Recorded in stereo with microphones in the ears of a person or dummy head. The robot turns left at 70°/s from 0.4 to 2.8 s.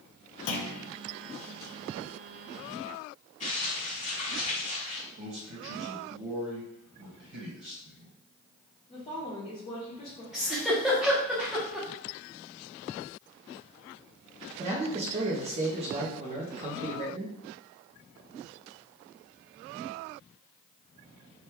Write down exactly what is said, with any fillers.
Those pictures of glory were the hideous thing. The following is what he prescribes. But how did the story of the Savior's life on earth come to be written?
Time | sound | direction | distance
0.5 | a clunk | 75° left (ahead or behind) | 0.6 m
3.4 | crumpling | 40° left (ahead or behind) | 1.0 m
5.2 | a man speaking | 65° right (ahead or behind) | 1.6 m
8.9 | a woman speaking | 30° left (ahead or behind) | 1.0 m
10.3 | a giggle | centre (ahead or behind) | 0.7 m
14.6 | a man speaking | 30° right (ahead or behind) | 0.6 m